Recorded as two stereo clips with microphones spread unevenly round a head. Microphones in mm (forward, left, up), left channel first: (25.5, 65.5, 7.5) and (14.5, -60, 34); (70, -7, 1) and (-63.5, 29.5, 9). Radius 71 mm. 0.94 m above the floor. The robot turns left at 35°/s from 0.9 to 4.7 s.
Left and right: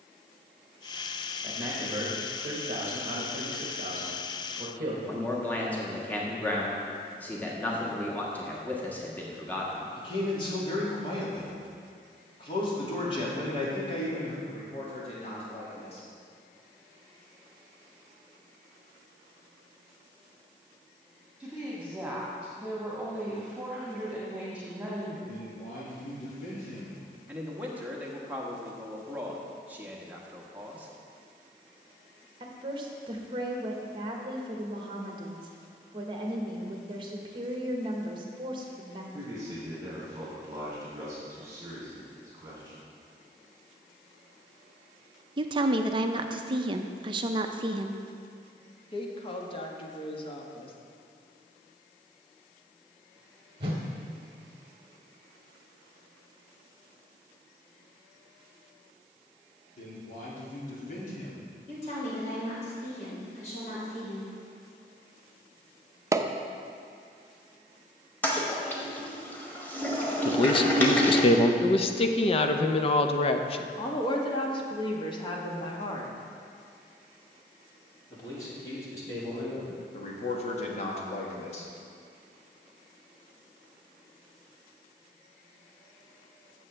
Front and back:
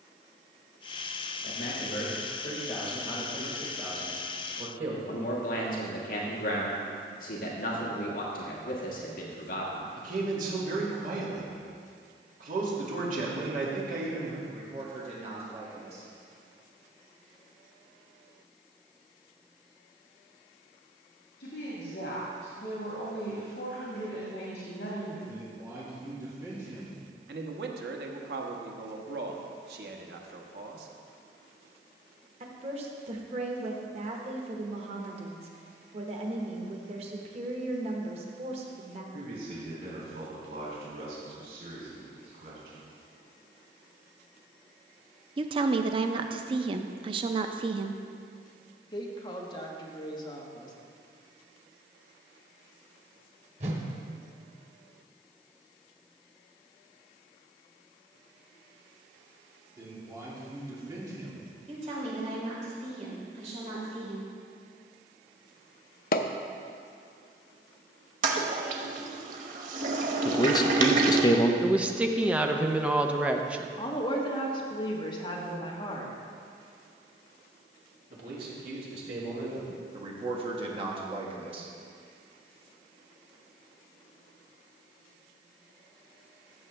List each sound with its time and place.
1.4 s a man speaking: 45° right, 1.6 m; by 4.9 s 160° right, 1.6 m
5.0 s a man speaking: 10° left, 1.4 m
10.0 s a man speaking: 135° left, 2 m
14.5 s a man speaking: 120° left, 2 m
21.4 s a woman speaking: 10° right, 1.8 m
25.3 s a man speaking: 95° left, 1.8 m
27.3 s a man speaking: 175° right, 1.2 m
32.4 s a woman speaking: 155° right, 1.2 m
39.1 s a man speaking: 165° right, 3 m
45.4 s a woman speaking: 150° right, 0.6 m
48.9 s a woman speaking: 45° left, 1.4 m
53.6 s a whoosh: 145° right, 1.2 m
59.8 s a man speaking: 95° left, 2.5 m
61.7 s a woman speaking: 125° left, 4 m
66.1 s a pop: 25° right, 0.5 m
68.2 s a toilet flushing: 170° left, 1.0 m
70.2 s a man speaking: 45° left, 0.6 m
71.6 s a woman speaking: 85° left, 0.7 m
73.8 s a woman speaking: 40° left, 1.6 m
78.1 s a man speaking: 150° left, 2.5 m
79.9 s a man speaking: 110° left, 1.5 m